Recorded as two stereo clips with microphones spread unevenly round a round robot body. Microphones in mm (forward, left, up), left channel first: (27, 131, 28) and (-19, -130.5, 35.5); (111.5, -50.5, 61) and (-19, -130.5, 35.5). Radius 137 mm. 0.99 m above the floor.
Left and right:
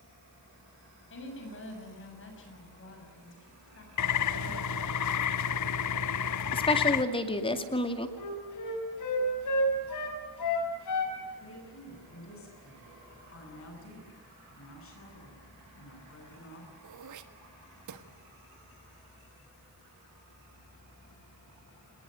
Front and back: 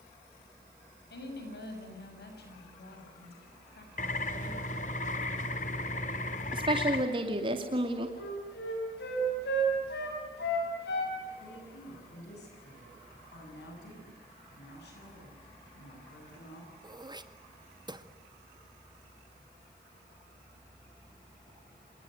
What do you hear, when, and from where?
1.1 s a woman speaking: 35° left, 7.5 m
4.0 s a bird: 75° left, 0.9 m
6.5 s a woman speaking: 150° left, 2.5 m
8.2 s a flute: 60° left, 5.5 m
11.4 s a woman speaking: 40° left, 9 m
16.8 s throat clearing: 90° right, 1.7 m